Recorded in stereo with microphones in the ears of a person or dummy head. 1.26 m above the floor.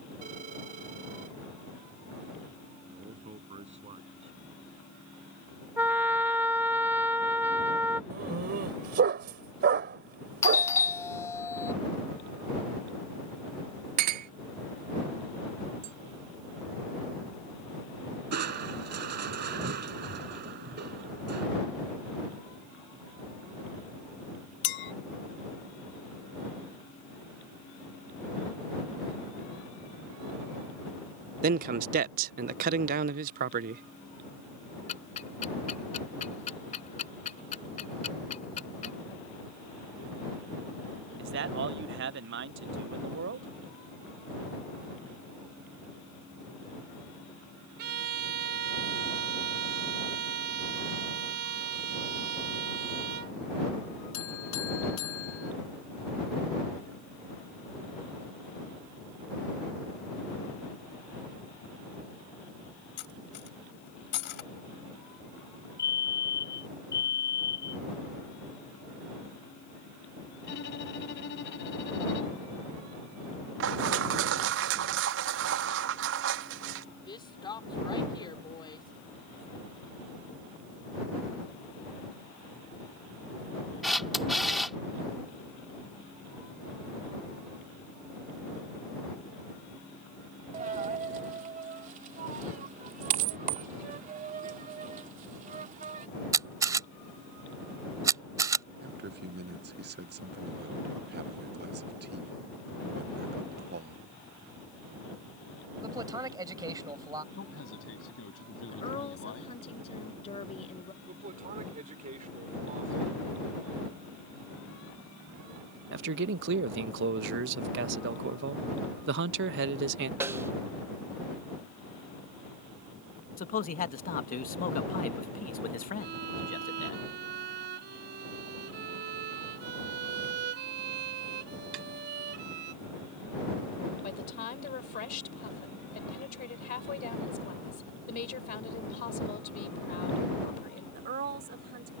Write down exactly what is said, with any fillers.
Then comes debt and the cutting down of his property. Is that all you'd have in mind to do in the world? He said something about having a glass of tea and back up the hall. The Platonic educational philosophy. Don't hesitate to go to the village. Earls of Huntington, Derby, and the Platonic educational philosophy. After getting clear of the enclosures of Casa del Corvo, the hunter headed his hand. Suppose he had to stop to smoke a pipe of peace with his friend, suggested Ned. Refreshed Puffin had penetrated halfway down his glass, the Major found it impossible to be proud or appropriate. The Earls of Huntington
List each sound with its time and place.
0.2 s a phone ringing: 40° right (ahead or behind)
2.9 s a man speaking: 40° right (ahead or behind)
5.8 s a trumpet: 5° right (ahead or behind)
8.1 s a dog barking: 50° right (ahead or behind)
10.4 s a doorbell: 20° left (ahead or behind)
14.0 s a clink: 50° right (ahead or behind)
15.8 s tapping: 70° right (ahead or behind)
18.3 s crushing: 60° right (ahead or behind)
24.6 s a clink: 70° left (ahead or behind)
31.4 s a man speaking: 45° right (ahead or behind)
34.9 s ticking: 45° left (ahead or behind)
41.2 s a man speaking: 65° right (ahead or behind)
47.8 s a violin: 50° right (ahead or behind)
54.1 s a buzzer: 80° left
63.0 s cutlery clinking: 55° left (ahead or behind)
65.8 s a fire alarm: 25° left (ahead or behind)
70.4 s a violin: 70° left (ahead or behind)
73.6 s crushing: 75° right (ahead or behind)
77.0 s a woman speaking: 20° left (ahead or behind)
83.8 s a camera shutter: 5° left (ahead or behind)
90.5 s a dropped coin: 40° right (ahead or behind)
96.3 s a camera shutter: 15° right (ahead or behind)
98.8 s a man speaking: 55° right (ahead or behind)
105.8 s a man speaking: 15° right (ahead or behind)
107.3 s a man speaking: 85° left
108.7 s a woman speaking: 40° left (ahead or behind)
111.0 s a man speaking: 45° right (ahead or behind)
115.9 s a man speaking: 60° right (ahead or behind)
120.2 s a snare drum: 10° right (ahead or behind)
123.4 s a man speaking: 40° left (ahead or behind)
126.0 s a violin: 55° right (ahead or behind)
131.7 s a snare drum: 80° right
134.0 s a woman speaking: 55° left (ahead or behind)
140.9 s a woman speaking: 55° right (ahead or behind)